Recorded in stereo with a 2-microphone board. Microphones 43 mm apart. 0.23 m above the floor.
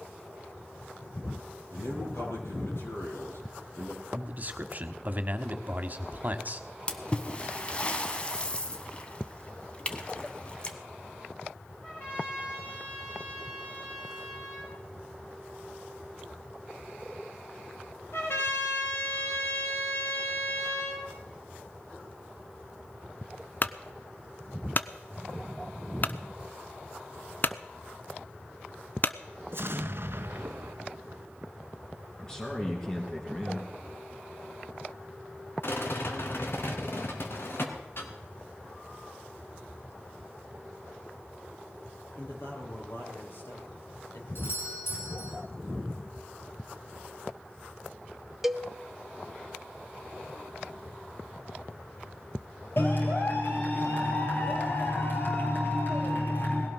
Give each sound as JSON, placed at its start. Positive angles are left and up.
{"t": 1.7, "sound": "a man speaking", "side_deg": 80, "distance_m": 6.5}
{"t": 4.1, "sound": "a man speaking", "side_deg": -40, "distance_m": 1.2}
{"t": 6.9, "sound": "a splash", "side_deg": 25, "distance_m": 1.2}
{"t": 11.8, "sound": "a trumpet", "side_deg": 35, "distance_m": 9.0}
{"t": 18.1, "sound": "a trumpet", "side_deg": 70, "distance_m": 2.5}
{"t": 23.6, "sound": "a clunk", "side_deg": 45, "distance_m": 0.6}
{"t": 29.5, "sound": "an explosion", "side_deg": -60, "distance_m": 0.6}
{"t": 32.2, "sound": "a man speaking", "side_deg": 15, "distance_m": 3.5}
{"t": 35.6, "sound": "a rattle", "side_deg": 60, "distance_m": 2.0}
{"t": 42.1, "sound": "a man speaking", "side_deg": 60, "distance_m": 5.0}
{"t": 44.4, "sound": "a doorbell", "side_deg": 60, "distance_m": 4.0}
{"t": 48.4, "sound": "a cowbell", "side_deg": -5, "distance_m": 0.8}
{"t": 52.8, "sound": "a clap", "side_deg": 55, "distance_m": 4.5}